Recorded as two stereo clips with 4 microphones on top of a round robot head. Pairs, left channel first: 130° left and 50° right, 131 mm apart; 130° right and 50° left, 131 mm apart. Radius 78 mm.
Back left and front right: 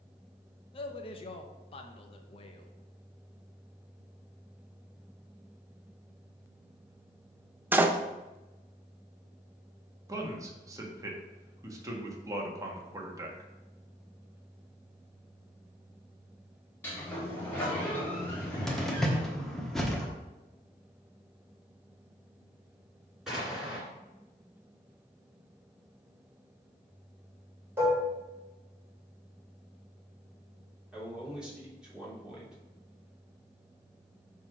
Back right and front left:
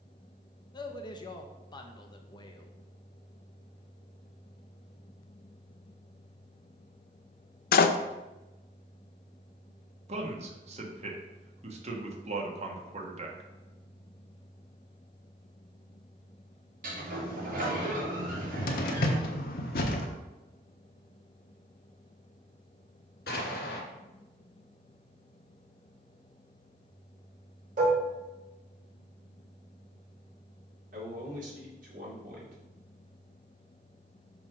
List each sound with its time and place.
0.7 s a man speaking: 175° left, 0.7 m
7.7 s a door slam: 130° right, 0.5 m
10.1 s a man speaking: 15° left, 1.5 m
16.8 s a sliding door: 55° left, 2.5 m
18.2 s a cupboard door: 145° right, 1.0 m
23.3 s an explosion: 140° right, 2 m
27.8 s dishes clattering: 20° left, 3 m
30.9 s a man speaking: 30° left, 3.5 m